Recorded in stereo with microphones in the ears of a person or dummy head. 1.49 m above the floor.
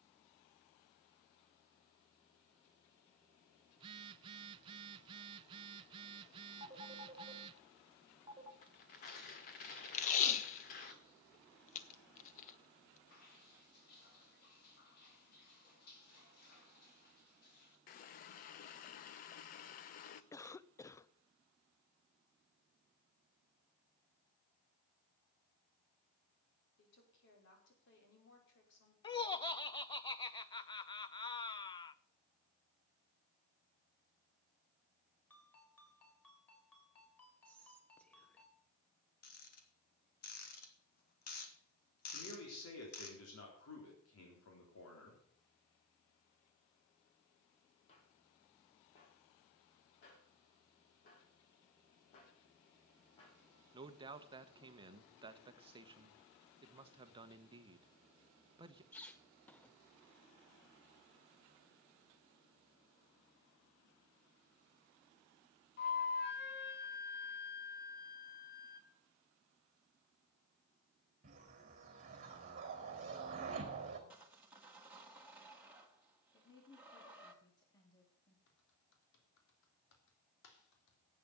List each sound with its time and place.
3.7 s a phone buzzing: 30° right (ahead or behind), 0.5 m
6.6 s a phone ringing: 30° right (ahead or behind), 1.9 m
8.6 s tearing paper: 45° left (ahead or behind), 1.4 m
9.9 s tape being pulled: 40° left (ahead or behind), 1.2 m
13.1 s dripping: 55° left (ahead or behind), 4.5 m
17.9 s a running tap: 45° left (ahead or behind), 0.6 m
20.3 s a cough: 20° left (ahead or behind), 0.6 m
26.8 s a woman speaking: 65° left (ahead or behind), 5 m
29.0 s laughter: 30° left (ahead or behind), 0.9 m
35.3 s a ringtone: 10° left (ahead or behind), 5.5 m
37.5 s whispering: 10° left (ahead or behind), 1.3 m
39.2 s a rattle: 50° left (ahead or behind), 1.8 m
42.1 s a man speaking: 85° left, 4 m
47.9 s footsteps: 35° left (ahead or behind), 2.5 m
53.7 s a man speaking: 25° right (ahead or behind), 1.1 m
58.9 s a squeak: 10° left (ahead or behind), 0.5 m
65.8 s a flute: 60° left (ahead or behind), 2.5 m
71.2 s a whoosh: 40° right (ahead or behind), 2 m
74.1 s sawing: 10° right (ahead or behind), 1.3 m
76.3 s a woman speaking: 25° left (ahead or behind), 2.5 m
78.5 s typing on a keyboard: 75° left (ahead or behind), 3 m